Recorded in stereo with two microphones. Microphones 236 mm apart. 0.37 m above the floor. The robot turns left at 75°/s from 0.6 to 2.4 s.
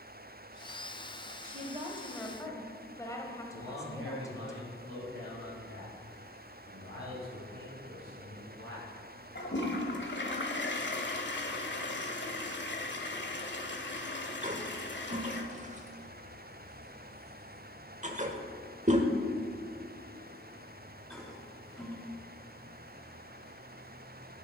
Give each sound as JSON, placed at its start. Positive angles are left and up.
{"t": 1.4, "sound": "a woman speaking", "azimuth_deg": -125, "distance_m": 1.9}
{"t": 3.5, "sound": "a man speaking", "side_deg": -65, "distance_m": 3.5}
{"t": 9.3, "sound": "a toilet flushing", "side_deg": 55, "distance_m": 1.4}
{"t": 14.4, "sound": "a toilet flushing", "side_deg": -35, "distance_m": 1.0}
{"t": 21.1, "sound": "a toilet flushing", "side_deg": 0, "distance_m": 3.0}